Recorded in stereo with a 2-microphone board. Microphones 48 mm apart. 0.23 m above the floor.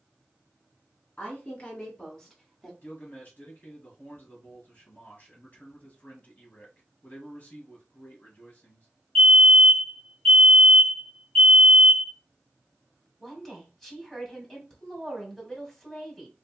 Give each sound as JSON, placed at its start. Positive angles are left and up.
{"t": 1.2, "sound": "a woman speaking", "side_deg": 35, "distance_m": 1.9}
{"t": 2.8, "sound": "a man speaking", "side_deg": 40, "distance_m": 2.0}
{"t": 9.2, "sound": "a fire alarm", "side_deg": 20, "distance_m": 2.0}
{"t": 13.2, "sound": "a woman speaking", "side_deg": 5, "distance_m": 1.6}